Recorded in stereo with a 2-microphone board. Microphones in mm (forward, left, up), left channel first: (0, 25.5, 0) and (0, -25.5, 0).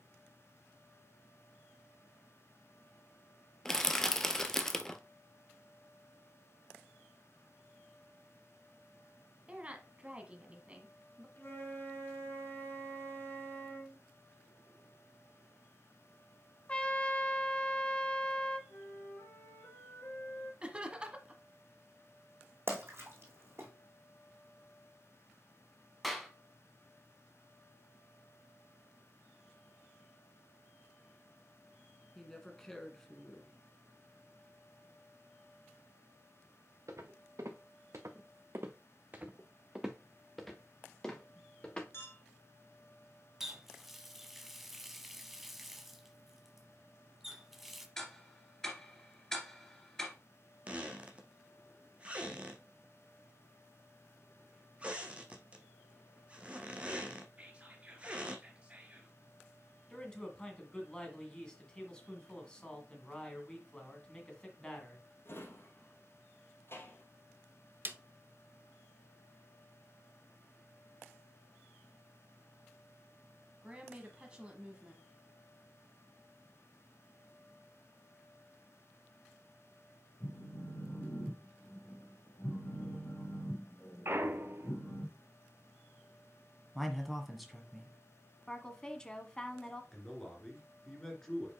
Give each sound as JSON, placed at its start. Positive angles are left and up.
{"t": 3.6, "sound": "crushing", "side_deg": 10, "distance_m": 0.7}
{"t": 9.5, "sound": "a woman speaking", "side_deg": -25, "distance_m": 1.3}
{"t": 11.4, "sound": "a flute", "side_deg": 50, "distance_m": 2.5}
{"t": 16.7, "sound": "a trumpet", "side_deg": 25, "distance_m": 0.9}
{"t": 18.7, "sound": "a flute", "side_deg": 60, "distance_m": 2.0}
{"t": 20.6, "sound": "laughter", "side_deg": -20, "distance_m": 1.0}
{"t": 22.7, "sound": "a splash", "side_deg": -55, "distance_m": 2.5}
{"t": 26.0, "sound": "a clap", "side_deg": 0, "distance_m": 1.4}
{"t": 32.1, "sound": "a woman speaking", "side_deg": 10, "distance_m": 1.5}
{"t": 36.9, "sound": "footsteps", "side_deg": -80, "distance_m": 1.4}
{"t": 41.9, "sound": "a clink", "side_deg": 50, "distance_m": 2.0}
{"t": 43.4, "sound": "a running tap", "side_deg": -5, "distance_m": 0.9}
{"t": 48.0, "sound": "ticking", "side_deg": 10, "distance_m": 1.6}
{"t": 50.7, "sound": "a squeak", "side_deg": -25, "distance_m": 0.9}
{"t": 57.4, "sound": "whispering", "side_deg": -20, "distance_m": 3.5}
{"t": 59.9, "sound": "a man speaking", "side_deg": 20, "distance_m": 1.8}
{"t": 65.2, "sound": "a drawer", "side_deg": 55, "distance_m": 3.0}
{"t": 67.8, "sound": "a snare drum", "side_deg": -40, "distance_m": 0.5}
{"t": 73.6, "sound": "a woman speaking", "side_deg": -20, "distance_m": 1.0}
{"t": 80.2, "sound": "a phone buzzing", "side_deg": 60, "distance_m": 3.0}
{"t": 84.0, "sound": "a clunk", "side_deg": -55, "distance_m": 0.6}
{"t": 86.8, "sound": "a man speaking", "side_deg": 0, "distance_m": 1.2}
{"t": 88.5, "sound": "a woman speaking", "side_deg": 15, "distance_m": 1.1}
{"t": 89.9, "sound": "a man speaking", "side_deg": 10, "distance_m": 2.5}